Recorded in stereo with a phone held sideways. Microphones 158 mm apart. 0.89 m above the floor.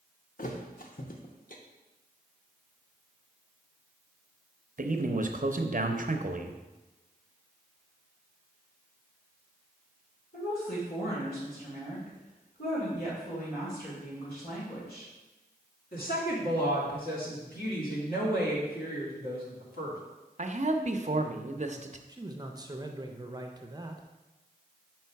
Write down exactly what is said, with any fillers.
The evening was closing down tranquilly. They're mostly foreigners, Mister Merrick, who haven't yet fully mastered the English language. The second ballade possesses beauties in no way inferior to those of the first. I have before me the st- She was not surrendering her right to that.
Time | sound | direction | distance
0.4 | a thud | 60° left (ahead or behind) | 0.7 m
4.8 | a man speaking | 55° right (ahead or behind) | 0.6 m
10.3 | a woman speaking | 70° left (ahead or behind) | 2.5 m
15.9 | a woman speaking | 70° left (ahead or behind) | 1.9 m
20.4 | a man speaking | 50° right (ahead or behind) | 0.6 m
22.1 | a man speaking | 25° right (ahead or behind) | 0.6 m